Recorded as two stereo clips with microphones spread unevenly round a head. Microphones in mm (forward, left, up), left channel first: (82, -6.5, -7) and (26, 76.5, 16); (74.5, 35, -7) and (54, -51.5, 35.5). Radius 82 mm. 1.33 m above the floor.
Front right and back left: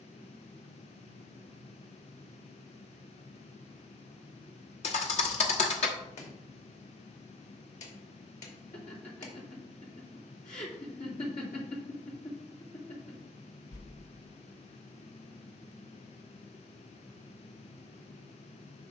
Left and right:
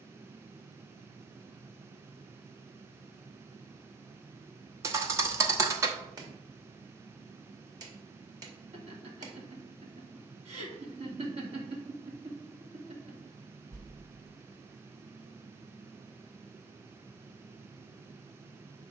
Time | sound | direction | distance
4.8 | a thud | 90° right | 1.0 m
6.2 | chopping | 60° right | 2.5 m
8.7 | laughter | 105° right | 2.5 m
13.7 | a whoosh | 65° right | 3 m